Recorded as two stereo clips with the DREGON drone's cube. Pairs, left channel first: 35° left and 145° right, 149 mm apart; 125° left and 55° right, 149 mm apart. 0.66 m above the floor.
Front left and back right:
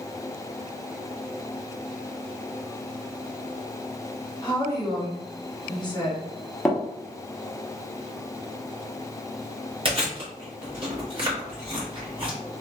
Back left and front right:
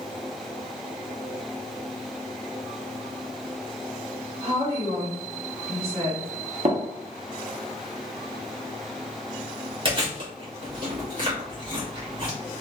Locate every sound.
4.4 s a woman speaking: 20° right, 1.2 m
6.7 s tapping: 55° right, 0.8 m
9.8 s chewing: 100° right, 1.1 m